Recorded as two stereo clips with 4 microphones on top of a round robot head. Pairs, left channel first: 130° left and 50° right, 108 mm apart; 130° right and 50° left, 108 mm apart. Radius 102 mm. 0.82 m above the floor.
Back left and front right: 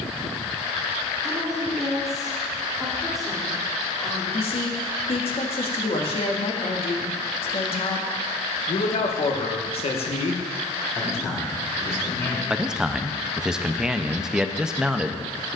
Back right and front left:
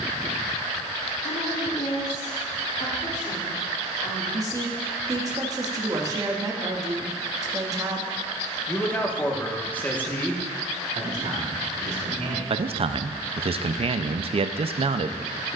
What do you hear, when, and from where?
1.2 s a woman speaking: 140° right, 3 m
4.3 s a woman speaking: 105° left, 1.9 m
8.7 s a man speaking: 155° left, 1.6 m
10.9 s a man speaking: 70° left, 3 m
12.5 s a man speaking: 35° left, 0.7 m